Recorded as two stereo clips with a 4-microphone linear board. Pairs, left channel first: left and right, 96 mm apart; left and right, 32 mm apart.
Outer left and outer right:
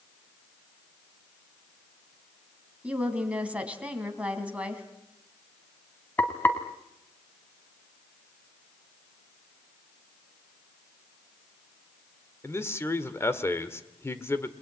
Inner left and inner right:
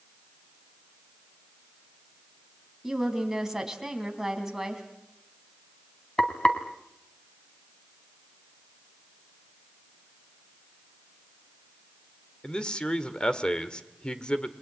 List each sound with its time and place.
2.8 s a woman speaking: 15° right (ahead or behind), 3.5 m
6.2 s frying: 25° left (ahead or behind), 2.5 m
12.4 s a man speaking: 25° left (ahead or behind), 1.7 m